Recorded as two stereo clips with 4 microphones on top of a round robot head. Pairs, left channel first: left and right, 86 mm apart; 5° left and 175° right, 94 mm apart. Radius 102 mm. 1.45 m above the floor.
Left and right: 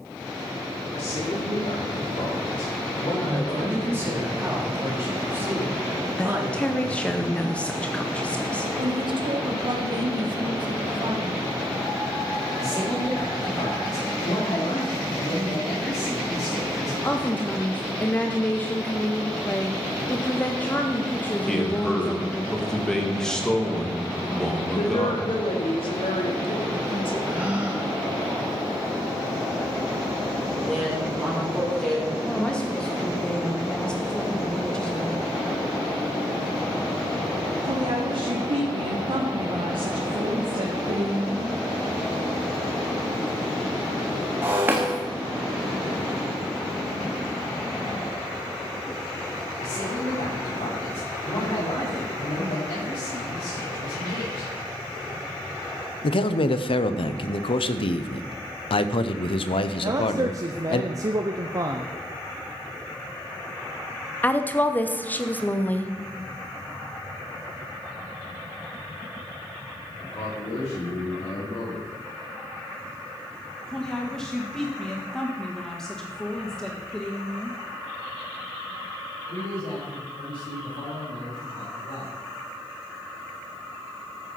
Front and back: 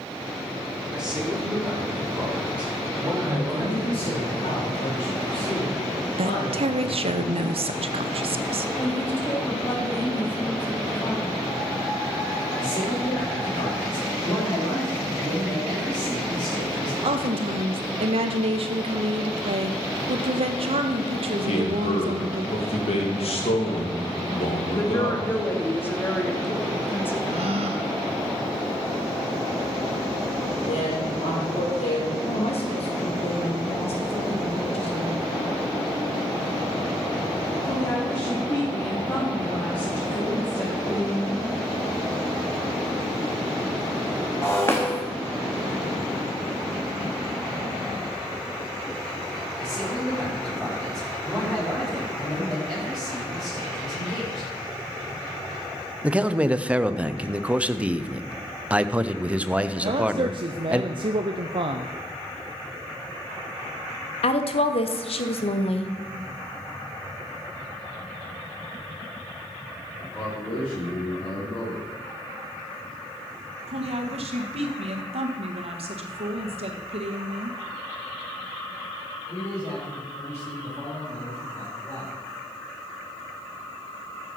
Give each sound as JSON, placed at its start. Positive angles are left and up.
{"t": 0.9, "sound": "a man speaking", "azimuth_deg": 105, "distance_m": 6.5}
{"t": 3.2, "sound": "a man speaking", "azimuth_deg": -25, "distance_m": 4.0}
{"t": 6.2, "sound": "a woman speaking", "azimuth_deg": 170, "distance_m": 0.9}
{"t": 8.8, "sound": "a woman speaking", "azimuth_deg": -65, "distance_m": 1.9}
{"t": 12.6, "sound": "a man speaking", "azimuth_deg": 65, "distance_m": 4.0}
{"t": 17.0, "sound": "a woman speaking", "azimuth_deg": 165, "distance_m": 1.1}
{"t": 21.5, "sound": "a man speaking", "azimuth_deg": 10, "distance_m": 2.5}
{"t": 24.7, "sound": "a woman speaking", "azimuth_deg": 75, "distance_m": 2.0}
{"t": 27.3, "sound": "a gasp", "azimuth_deg": -165, "distance_m": 1.3}
{"t": 30.7, "sound": "a woman speaking", "azimuth_deg": 0, "distance_m": 4.0}
{"t": 32.2, "sound": "a woman speaking", "azimuth_deg": 10, "distance_m": 2.5}
{"t": 37.6, "sound": "a woman speaking", "azimuth_deg": -65, "distance_m": 1.7}
{"t": 44.4, "sound": "breaking glass", "azimuth_deg": -50, "distance_m": 0.9}
{"t": 49.6, "sound": "a man speaking", "azimuth_deg": 90, "distance_m": 6.5}
{"t": 56.0, "sound": "a man speaking", "azimuth_deg": 110, "distance_m": 0.7}
{"t": 59.8, "sound": "a man speaking", "azimuth_deg": -140, "distance_m": 0.5}
{"t": 64.2, "sound": "a woman speaking", "azimuth_deg": 20, "distance_m": 1.1}
{"t": 70.0, "sound": "a man speaking", "azimuth_deg": 70, "distance_m": 3.5}
{"t": 73.7, "sound": "a woman speaking", "azimuth_deg": 175, "distance_m": 1.7}
{"t": 79.3, "sound": "a man speaking", "azimuth_deg": 70, "distance_m": 7.0}